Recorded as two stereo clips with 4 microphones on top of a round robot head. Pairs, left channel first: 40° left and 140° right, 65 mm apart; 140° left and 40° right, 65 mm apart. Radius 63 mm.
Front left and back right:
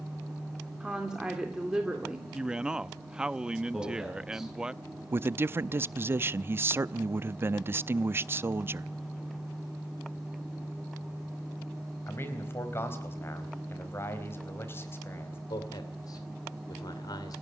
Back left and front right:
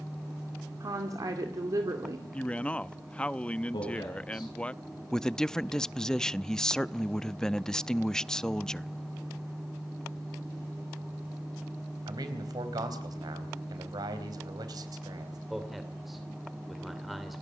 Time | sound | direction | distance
0.8 | a woman speaking | 65° right | 2 m
2.3 | a man speaking | 170° left | 0.6 m
3.7 | a man speaking | 135° left | 8.5 m
5.1 | a man speaking | 145° right | 0.7 m
12.1 | a man speaking | 15° right | 3.5 m
15.5 | a man speaking | 50° left | 2.5 m